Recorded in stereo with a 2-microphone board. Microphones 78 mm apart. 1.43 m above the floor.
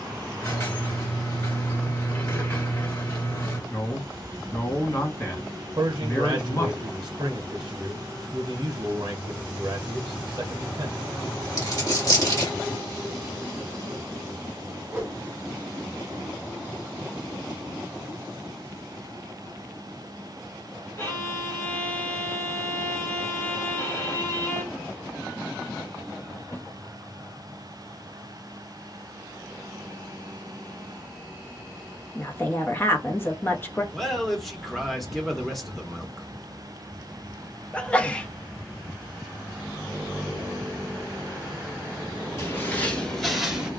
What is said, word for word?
No, no, not that. Pershing Mirrors graduated must. in the spring of this year with the usual rank between graduates, second lieutenant. Nothing ever happens of much gr- Well, if she cries, give her the rest of the milk.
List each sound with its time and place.
0.4 s a squeak: 30° left (ahead or behind), 1.7 m
3.7 s a man speaking: 40° left (ahead or behind), 1.7 m
5.8 s a man speaking: 50° right (ahead or behind), 0.7 m
11.6 s a dropped coin: 45° left (ahead or behind), 1.4 m
14.9 s a whoosh: 20° right (ahead or behind), 0.9 m
21.0 s a violin: 35° left (ahead or behind), 1.5 m
26.5 s a snare drum: 30° left (ahead or behind), 2.0 m
32.1 s a woman speaking: 25° left (ahead or behind), 0.8 m
33.9 s a man speaking: centre (ahead or behind), 1.0 m
37.7 s a sneeze: 15° left (ahead or behind), 0.7 m
42.4 s footsteps: 35° left (ahead or behind), 1.7 m; by 43.7 s 15° right (ahead or behind), 1.4 m